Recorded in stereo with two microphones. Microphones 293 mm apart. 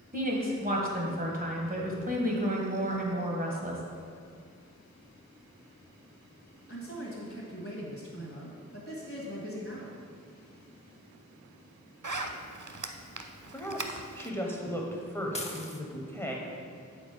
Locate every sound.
0.1 s a woman speaking: 30° right (ahead or behind), 1.4 m
6.7 s a man speaking: 40° left (ahead or behind), 1.8 m
12.0 s a zipper: 70° right (ahead or behind), 0.6 m
13.5 s a woman speaking: 5° left (ahead or behind), 1.0 m
15.3 s dishes clattering: 20° left (ahead or behind), 0.6 m